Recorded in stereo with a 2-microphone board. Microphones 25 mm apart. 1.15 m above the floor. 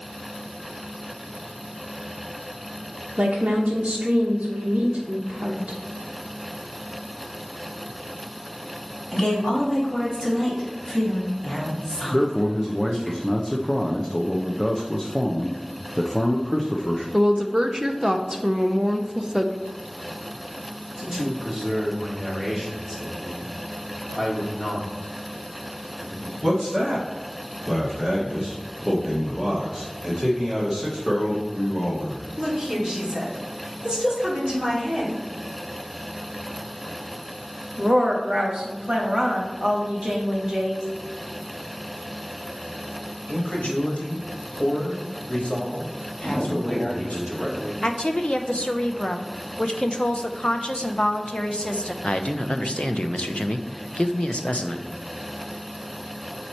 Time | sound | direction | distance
3.2 | a woman speaking | 75° right (ahead or behind) | 1.0 m
9.1 | a woman speaking | 15° left (ahead or behind) | 3 m
12.1 | a man speaking | 10° left (ahead or behind) | 0.5 m
17.1 | a woman speaking | 25° right (ahead or behind) | 0.6 m
21.0 | a man speaking | 20° right (ahead or behind) | 1.6 m
26.4 | a man speaking | centre (ahead or behind) | 1.6 m
32.4 | a woman speaking | 25° right (ahead or behind) | 1.9 m
37.8 | a woman speaking | 40° right (ahead or behind) | 1.5 m
43.3 | a man speaking | 60° left (ahead or behind) | 1.4 m
46.2 | a man speaking | 20° right (ahead or behind) | 1.4 m
47.8 | a woman speaking | 50° left (ahead or behind) | 0.5 m
52.0 | a man speaking | 50° left (ahead or behind) | 0.5 m